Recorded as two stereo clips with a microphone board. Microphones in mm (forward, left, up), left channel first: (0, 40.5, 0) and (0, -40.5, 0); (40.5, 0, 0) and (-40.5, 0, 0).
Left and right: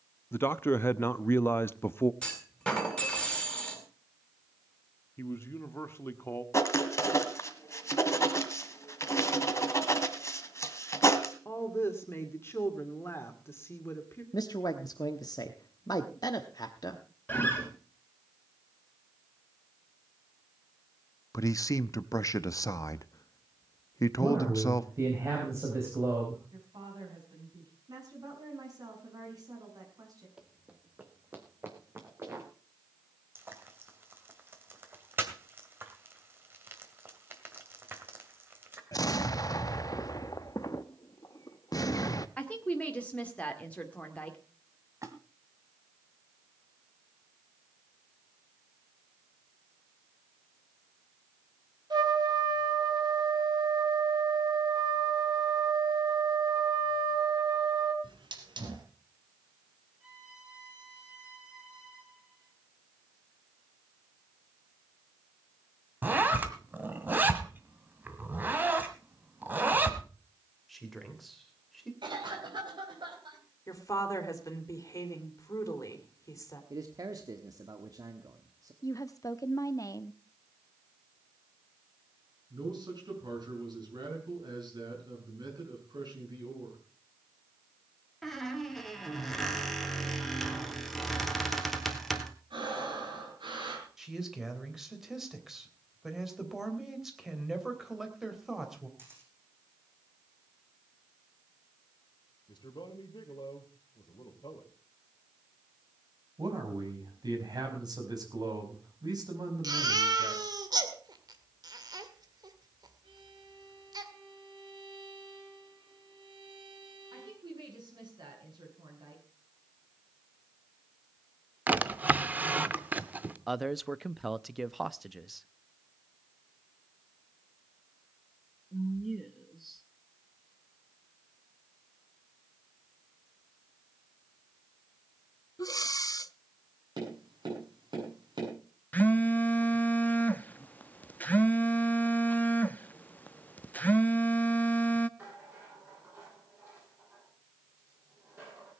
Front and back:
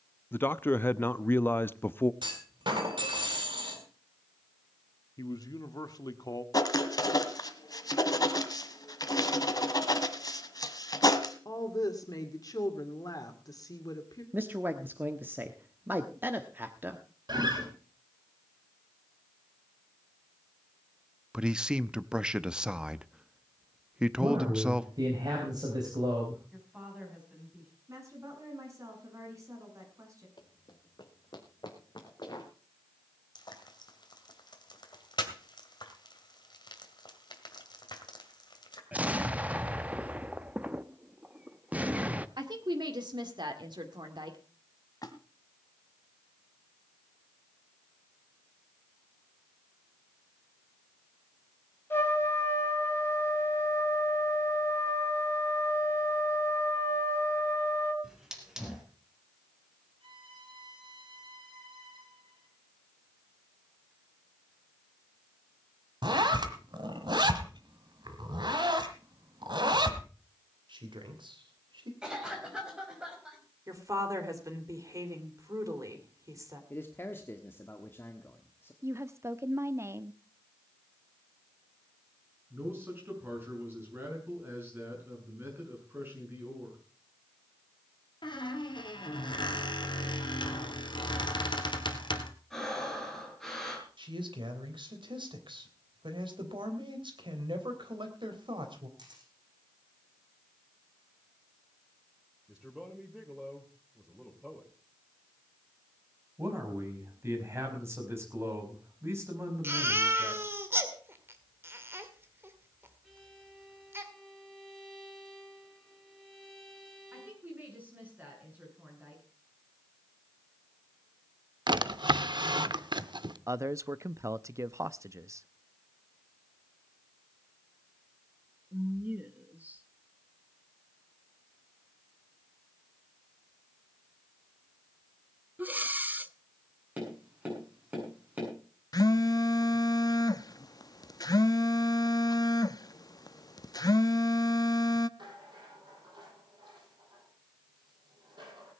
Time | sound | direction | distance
0.3 | a man speaking | 45° left | 0.6 m
2.2 | a clunk | 170° left | 4 m
5.2 | a man speaking | 35° left | 1.2 m
6.5 | writing | 40° left | 1.5 m
11.4 | a woman speaking | 35° left | 2.5 m
14.3 | a man speaking | 115° left | 1.0 m
17.3 | a guitar | 155° left | 3.5 m
21.3 | a man speaking | 105° left | 0.6 m
24.2 | a man speaking | 145° right | 4 m
26.5 | a woman speaking | 105° right | 6 m
27.9 | a woman speaking | 130° right | 7 m
30.4 | running footsteps | 10° right | 1.3 m
33.4 | frying | 30° right | 2.5 m
38.9 | an explosion | 110° left | 0.7 m
42.4 | a woman speaking | 160° left | 1.8 m
45.0 | a splash | 40° right | 1.7 m
51.9 | a trumpet | 60° right | 3 m
58.0 | a hiss | 100° right | 3 m
60.0 | a violin | 160° right | 8 m
66.0 | a zipper | 155° right | 1.7 m
70.7 | a man speaking | straight behind | 3 m
72.0 | a cough | 100° right | 5 m
73.7 | a woman speaking | 135° left | 3 m
76.7 | a man speaking | 60° right | 1.3 m
78.8 | a woman speaking | 125° left | 0.9 m
82.5 | a man speaking | 115° right | 7 m
88.2 | a squeak | straight ahead | 1.8 m
92.5 | breathing | 85° right | 4.5 m
94.0 | a man speaking | 175° right | 3 m
99.0 | a camera shutter | 155° right | 6 m
102.5 | a man speaking | 95° left | 2.5 m
106.4 | a man speaking | 120° right | 5 m
109.6 | a baby crying | 120° right | 2 m
113.0 | a violin | 85° right | 7 m
117.1 | a woman speaking | 115° right | 8.5 m
121.7 | a drawer | 160° right | 0.7 m
123.5 | a man speaking | straight behind | 0.5 m
128.7 | a woman speaking | 175° right | 1.0 m
135.6 | breathing | 115° left | 0.5 m
137.0 | tapping | 110° right | 8 m
138.9 | a phone buzzing | 25° left | 0.5 m
145.2 | a rattle | 155° right | 10 m